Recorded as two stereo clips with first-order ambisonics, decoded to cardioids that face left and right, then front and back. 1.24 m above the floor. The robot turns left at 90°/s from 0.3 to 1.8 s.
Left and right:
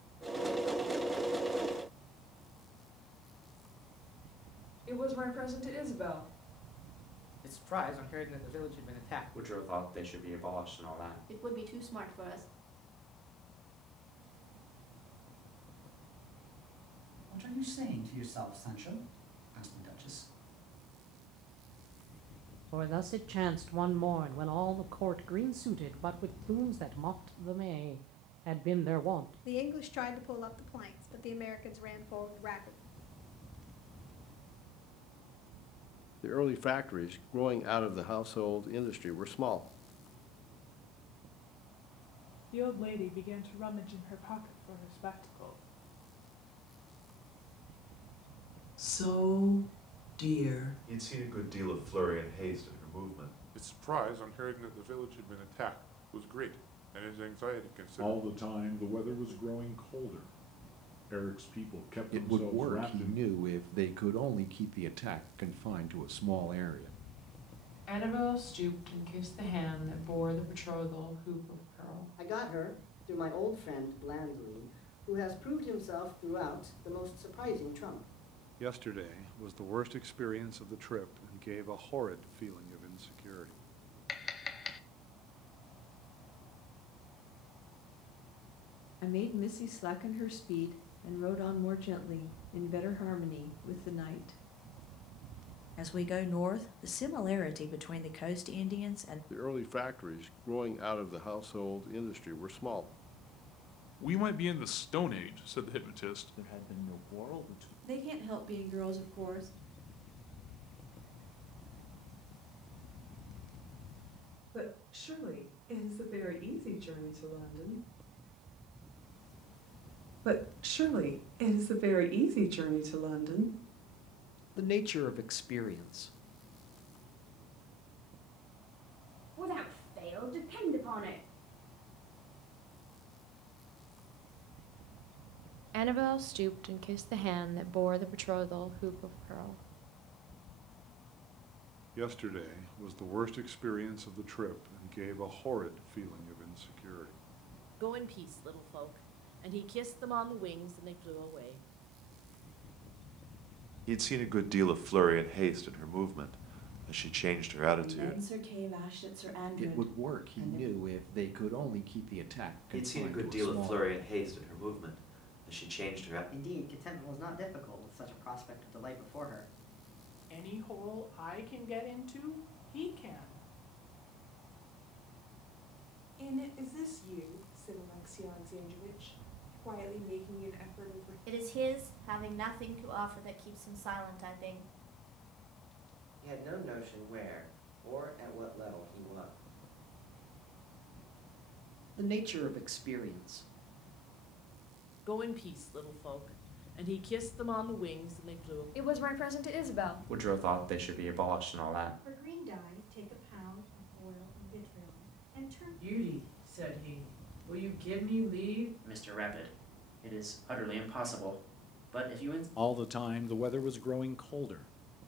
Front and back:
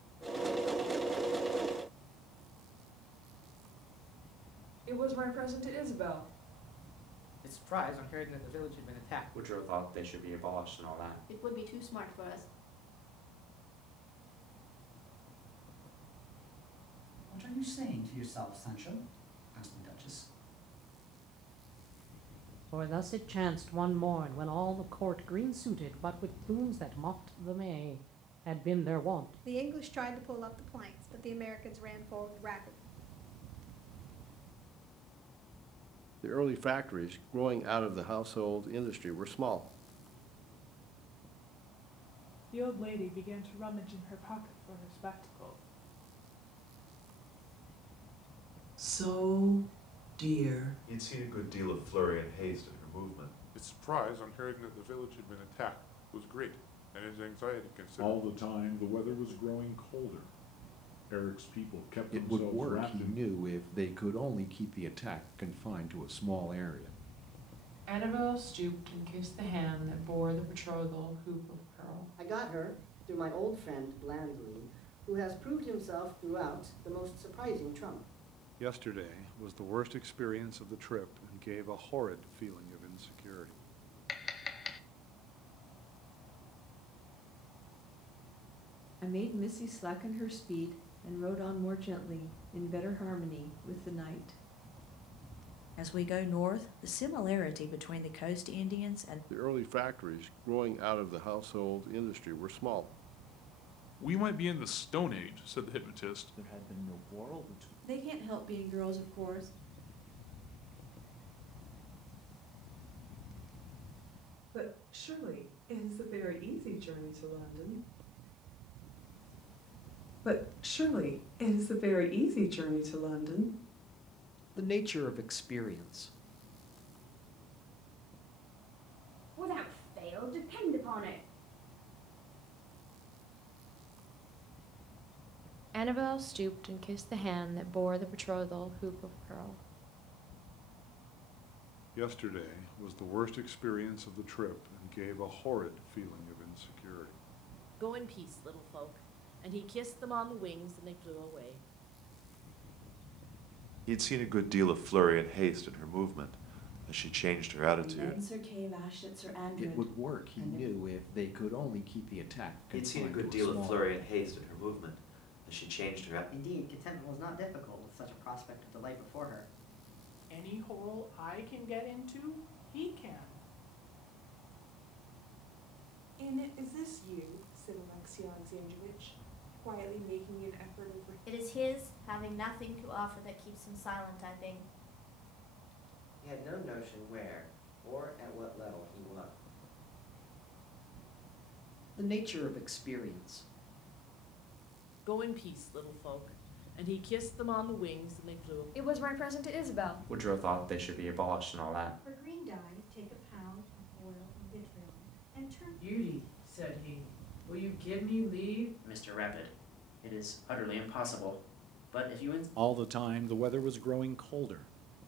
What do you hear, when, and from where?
4.9 s a woman speaking: 175° left, 3.5 m
7.4 s a man speaking: 35° left, 2.0 m
9.3 s a man speaking: 175° right, 3.5 m
11.3 s a woman speaking: 20° right, 2.5 m
17.3 s a man speaking: 110° right, 3.5 m
22.7 s a man speaking: 120° right, 0.7 m
29.4 s a woman speaking: 115° left, 1.6 m
36.2 s a man speaking: 120° left, 0.7 m
42.5 s a woman speaking: 75° left, 1.2 m
48.8 s a woman speaking: 120° left, 4 m
50.9 s a man speaking: 15° right, 4.5 m
53.5 s a man speaking: 40° right, 1.2 m
58.0 s a man speaking: straight ahead, 1.1 m
62.1 s a man speaking: 95° right, 0.8 m
67.9 s a woman speaking: 145° left, 4 m
72.2 s a man speaking: 120° left, 3.5 m
78.6 s a man speaking: 140° right, 0.6 m
84.1 s tapping: 45° left, 0.5 m
89.0 s a woman speaking: 85° left, 1.6 m
95.8 s a woman speaking: 30° left, 1.0 m
99.3 s a man speaking: 170° left, 0.5 m
104.0 s a man speaking: 45° left, 0.7 m
106.4 s a man speaking: 90° left, 0.9 m
107.8 s a woman speaking: 140° right, 2.5 m
114.5 s a woman speaking: 155° right, 4 m
120.2 s a woman speaking: 70° right, 1.9 m
124.6 s a man speaking: 70° left, 0.9 m
129.4 s a woman speaking: 135° right, 2.5 m
135.7 s a woman speaking: 105° right, 0.8 m
142.0 s a man speaking: 25° right, 0.8 m
147.8 s a woman speaking: 115° right, 1.1 m
153.9 s a man speaking: 135° right, 0.9 m
157.8 s a woman speaking: 90° right, 3 m
159.6 s a man speaking: 50° right, 1.1 m
162.7 s a man speaking: straight ahead, 2.5 m
166.3 s a man speaking: 25° left, 3 m
170.3 s a woman speaking: 35° left, 2.5 m
176.2 s a woman speaking: straight behind, 3 m
181.3 s a woman speaking: 60° right, 2.5 m
186.2 s a man speaking: 65° right, 5 m
192.0 s a man speaking: 70° right, 1.8 m
195.1 s a woman speaking: 25° left, 1.2 m
198.8 s a woman speaking: 55° left, 1.4 m
200.1 s a man speaking: 115° right, 2 m
202.0 s a woman speaking: 85° right, 4 m
205.8 s a woman speaking: 50° right, 4.5 m
208.8 s a man speaking: 15° right, 3 m
212.6 s a man speaking: 155° left, 0.6 m